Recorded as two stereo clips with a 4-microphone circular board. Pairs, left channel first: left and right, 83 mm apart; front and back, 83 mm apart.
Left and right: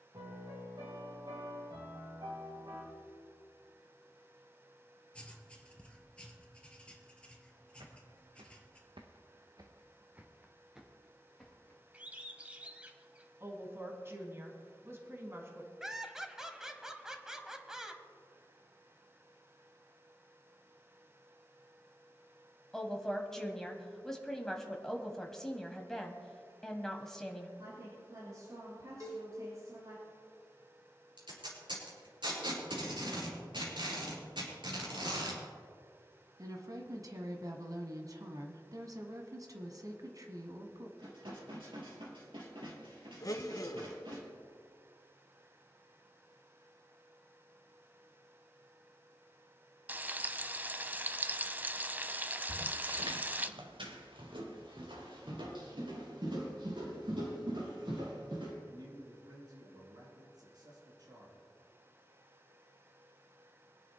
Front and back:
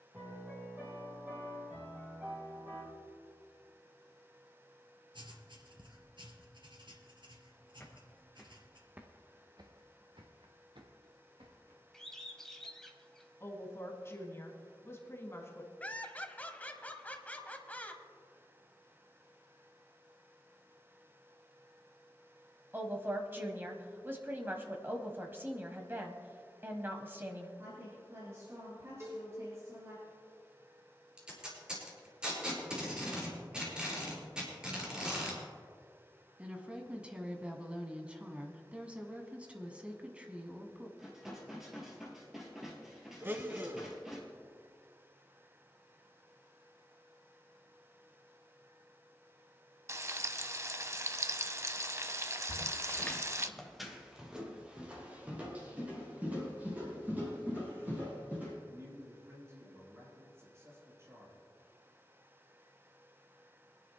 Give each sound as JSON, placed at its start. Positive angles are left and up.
{"t": 0.1, "sound": "a piano", "azimuth_deg": -115, "distance_m": 5.0}
{"t": 5.1, "sound": "writing", "azimuth_deg": 165, "distance_m": 2.5}
{"t": 7.8, "sound": "footsteps", "azimuth_deg": -70, "distance_m": 2.5}
{"t": 11.9, "sound": "a bird", "azimuth_deg": -70, "distance_m": 1.4}
{"t": 13.4, "sound": "a woman speaking", "azimuth_deg": -45, "distance_m": 2.5}
{"t": 15.8, "sound": "laughter", "azimuth_deg": -20, "distance_m": 1.1}
{"t": 22.7, "sound": "a woman speaking", "azimuth_deg": 170, "distance_m": 1.3}
{"t": 27.6, "sound": "a woman speaking", "azimuth_deg": -130, "distance_m": 4.0}
{"t": 29.0, "sound": "a cowbell", "azimuth_deg": -125, "distance_m": 3.0}
{"t": 31.2, "sound": "tape being pulled", "azimuth_deg": -100, "distance_m": 5.0}
{"t": 36.4, "sound": "a woman speaking", "azimuth_deg": -110, "distance_m": 1.5}
{"t": 41.0, "sound": "dishes clattering", "azimuth_deg": -95, "distance_m": 3.5}
{"t": 43.2, "sound": "a blender", "azimuth_deg": 120, "distance_m": 0.8}
{"t": 49.9, "sound": "frying", "azimuth_deg": -145, "distance_m": 0.5}
{"t": 52.5, "sound": "footsteps", "azimuth_deg": -35, "distance_m": 1.0}
{"t": 58.6, "sound": "a man speaking", "azimuth_deg": -125, "distance_m": 4.5}